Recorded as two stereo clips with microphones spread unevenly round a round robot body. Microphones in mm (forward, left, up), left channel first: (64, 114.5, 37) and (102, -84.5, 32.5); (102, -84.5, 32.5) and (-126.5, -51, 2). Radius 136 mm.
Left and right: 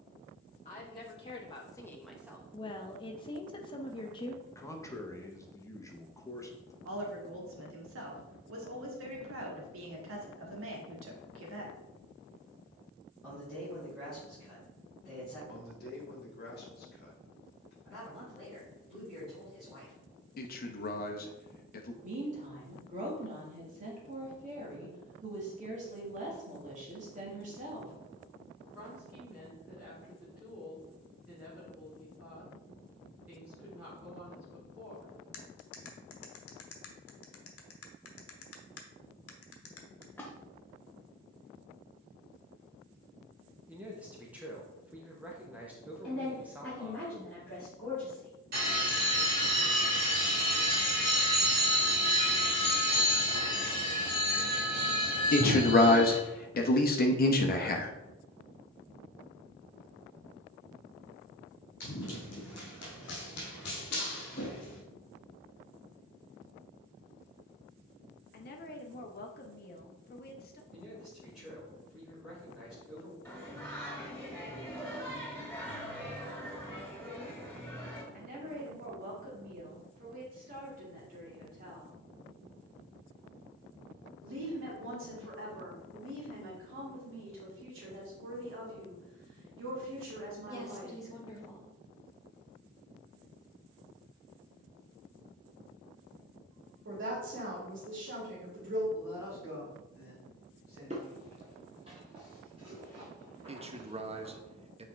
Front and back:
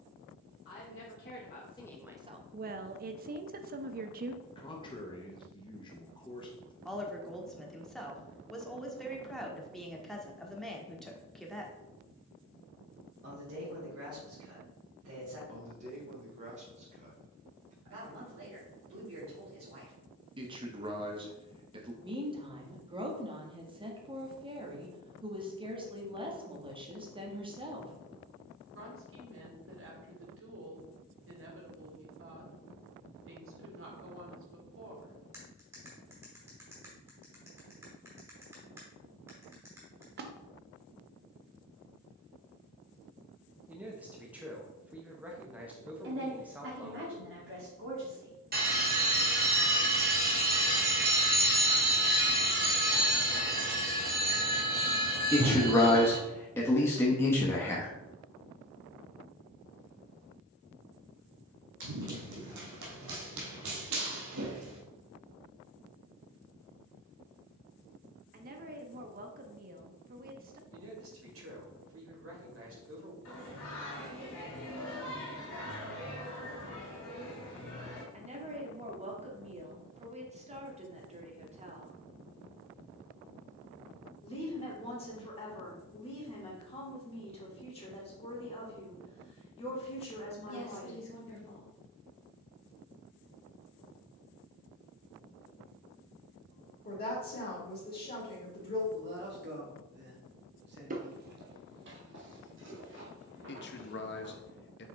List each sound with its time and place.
0.7 s a woman speaking: 35° left, 1.6 m; by 2.4 s 150° right, 0.8 m
2.5 s a woman speaking: 160° left, 0.5 m
4.5 s a man speaking: 45° left, 0.9 m
6.8 s a woman speaking: 100° right, 1.5 m
13.2 s a man speaking: 170° right, 3.5 m
15.5 s a man speaking: 125° left, 1.5 m
17.9 s a man speaking: 170° right, 3 m
20.4 s a man speaking: 120° left, 0.8 m
22.0 s a woman speaking: 130° right, 1.6 m
28.7 s a woman speaking: 165° right, 2.5 m
35.3 s cutlery clinking: 90° left, 1.0 m
40.2 s a splash: 175° left, 0.5 m
43.7 s a man speaking: 145° right, 1.0 m
46.0 s a woman speaking: 175° right, 2.5 m
48.5 s a bell: 140° right, 1.6 m
55.3 s a man speaking: 75° left, 0.8 m
61.8 s running footsteps: 150° left, 3 m
68.3 s a woman speaking: 135° left, 0.8 m
70.7 s a man speaking: 165° right, 2.5 m
73.2 s singing: 20° left, 2 m
78.1 s a woman speaking: 130° right, 1.8 m
84.2 s a woman speaking: 75° right, 2.5 m
90.5 s a woman speaking: 30° left, 1.6 m
96.8 s a woman speaking: 55° right, 2 m
98.9 s a man speaking: 155° right, 2.5 m
100.9 s footsteps: 140° right, 1.0 m; by 104.3 s 155° right, 3.5 m
103.5 s a man speaking: 35° right, 0.9 m